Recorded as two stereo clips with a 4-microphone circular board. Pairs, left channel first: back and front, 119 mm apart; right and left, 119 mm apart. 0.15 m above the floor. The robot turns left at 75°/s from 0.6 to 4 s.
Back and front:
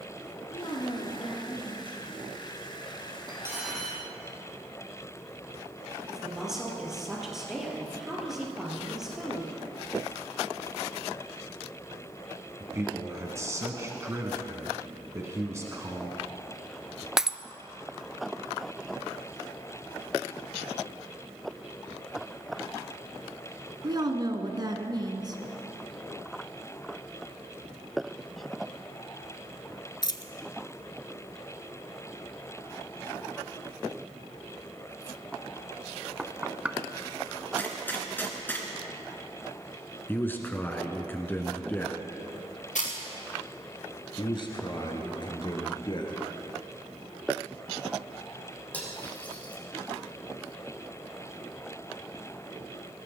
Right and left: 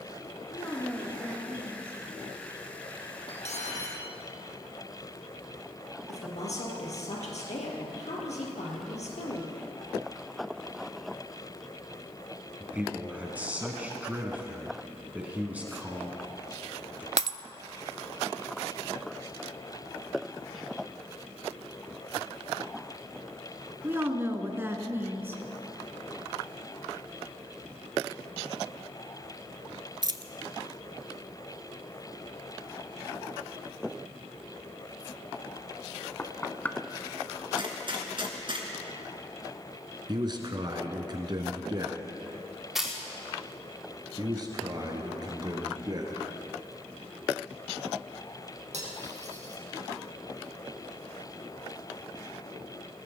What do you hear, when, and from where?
0.5 s a woman speaking: 155° right, 2.5 m; by 2.0 s 100° left, 2.5 m
3.3 s cutlery clinking: 55° right, 3.5 m; by 4.0 s 110° right, 3.5 m
6.1 s a woman speaking: 85° right, 3.5 m
12.6 s a man speaking: 30° left, 1.7 m
17.2 s breaking glass: 85° left, 0.5 m
23.8 s a woman speaking: 30° left, 1.6 m
30.0 s a dropped coin: 135° left, 0.7 m
36.2 s knocking: 55° right, 0.7 m
37.6 s a gunshot: 110° left, 2.5 m
40.1 s a man speaking: 115° left, 1.7 m
42.8 s a camera shutter: straight behind, 5 m
44.2 s a man speaking: 140° left, 2.5 m
48.7 s cutlery clinking: 105° left, 4 m